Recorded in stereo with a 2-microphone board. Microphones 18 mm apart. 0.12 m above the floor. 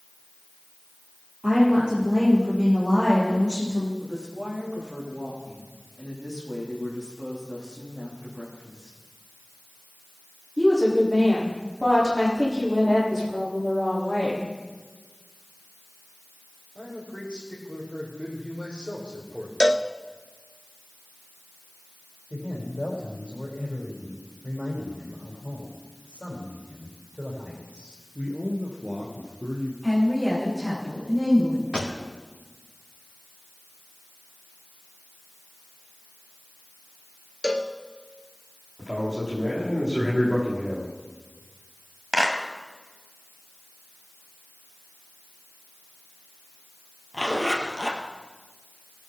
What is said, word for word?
I am not to blame for being alive and wishing to leave. The squire preferred walking, and in this way they were disposed of soon after breakfast. He was a good man, but I think he went at this problem the wrong way. I'm a great stickler for a good view myself, said Porthos. Again, bell tones were everything, reminding him of home, summoning him to the heights. We owned a flock of thirty... Henrietta Temple in England. I thought of such a man as Sir Henry Buckingham.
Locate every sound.
1.4 s a woman speaking: 40° right (ahead or behind), 7 m
4.0 s a woman speaking: 25° left (ahead or behind), 5.5 m
10.6 s a woman speaking: 10° left (ahead or behind), 7 m
16.8 s a man speaking: 60° left (ahead or behind), 5 m
19.6 s a cowbell: 50° left (ahead or behind), 0.5 m
22.3 s a man speaking: 75° left (ahead or behind), 5.5 m
28.1 s a man speaking: 40° right (ahead or behind), 5.5 m
29.8 s a woman speaking: centre (ahead or behind), 7.5 m
31.7 s a pop: 70° left (ahead or behind), 3 m
37.4 s a cowbell: 55° left (ahead or behind), 0.9 m
38.8 s a man speaking: 25° right (ahead or behind), 5.5 m
42.1 s a clap: 45° right (ahead or behind), 1.6 m
47.1 s a zipper: 25° left (ahead or behind), 1.8 m